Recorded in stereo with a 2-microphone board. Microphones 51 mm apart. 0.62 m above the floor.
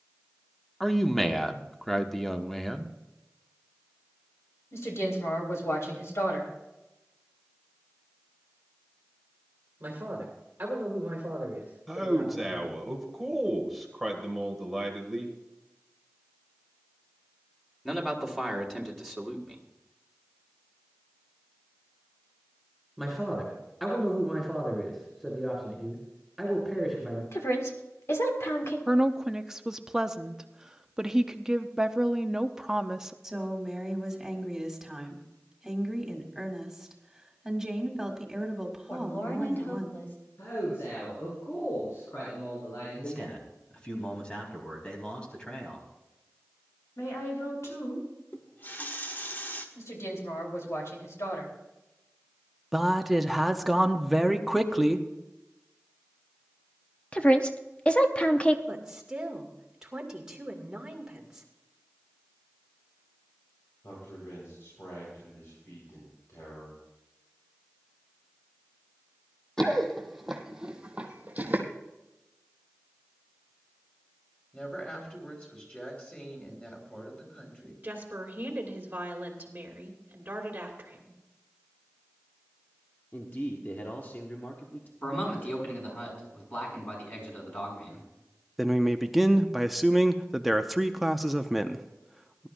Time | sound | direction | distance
0.8 | a man speaking | 5° left (ahead or behind) | 0.9 m
4.7 | a woman speaking | 65° left (ahead or behind) | 3.5 m
9.8 | a man speaking | 45° right (ahead or behind) | 2 m
11.9 | a man speaking | centre (ahead or behind) | 2 m
17.9 | a man speaking | 5° left (ahead or behind) | 1.5 m
23.0 | a man speaking | 5° left (ahead or behind) | 3 m
27.3 | a woman speaking | 60° left (ahead or behind) | 1.8 m
28.9 | a woman speaking | 10° right (ahead or behind) | 0.6 m
33.2 | a woman speaking | 5° right (ahead or behind) | 2.0 m
38.9 | a woman speaking | 40° left (ahead or behind) | 3.5 m
40.4 | a man speaking | 75° left (ahead or behind) | 6 m
43.0 | a man speaking | 20° left (ahead or behind) | 3.5 m
47.0 | a woman speaking | 75° left (ahead or behind) | 5.5 m
48.3 | a running tap | 40° left (ahead or behind) | 1.1 m
49.8 | a woman speaking | 70° left (ahead or behind) | 3.5 m
52.7 | a man speaking | 5° right (ahead or behind) | 0.8 m
57.1 | a woman speaking | 20° left (ahead or behind) | 0.8 m
58.7 | a woman speaking | 15° right (ahead or behind) | 2 m
63.8 | a man speaking | 75° left (ahead or behind) | 4 m
69.6 | running footsteps | 10° left (ahead or behind) | 1.6 m
74.5 | a woman speaking | 25° left (ahead or behind) | 4 m
77.8 | a woman speaking | 35° right (ahead or behind) | 2.5 m
83.1 | a man speaking | 35° left (ahead or behind) | 1.3 m
85.0 | a man speaking | 40° left (ahead or behind) | 5.5 m
88.6 | a man speaking | 5° right (ahead or behind) | 0.5 m